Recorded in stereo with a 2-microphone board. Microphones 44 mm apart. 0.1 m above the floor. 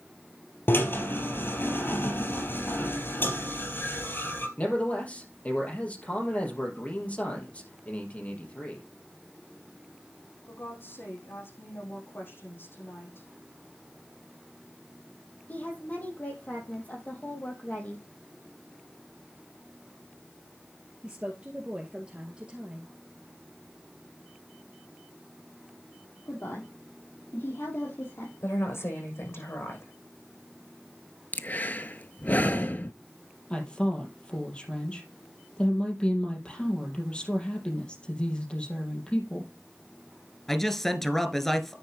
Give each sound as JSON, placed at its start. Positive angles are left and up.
{"t": 0.7, "sound": "a drill", "side_deg": 55, "distance_m": 3.0}
{"t": 4.6, "sound": "a man speaking", "side_deg": 35, "distance_m": 3.0}
{"t": 10.5, "sound": "a woman speaking", "side_deg": 60, "distance_m": 4.5}
{"t": 15.5, "sound": "a woman speaking", "side_deg": 40, "distance_m": 4.0}
{"t": 21.0, "sound": "a woman speaking", "side_deg": -25, "distance_m": 1.7}
{"t": 26.3, "sound": "a woman speaking", "side_deg": 65, "distance_m": 3.0}
{"t": 28.4, "sound": "a woman speaking", "side_deg": 75, "distance_m": 6.5}
{"t": 31.3, "sound": "breathing", "side_deg": 45, "distance_m": 0.6}
{"t": 33.5, "sound": "a woman speaking", "side_deg": 25, "distance_m": 3.5}
{"t": 40.5, "sound": "a man speaking", "side_deg": 10, "distance_m": 1.4}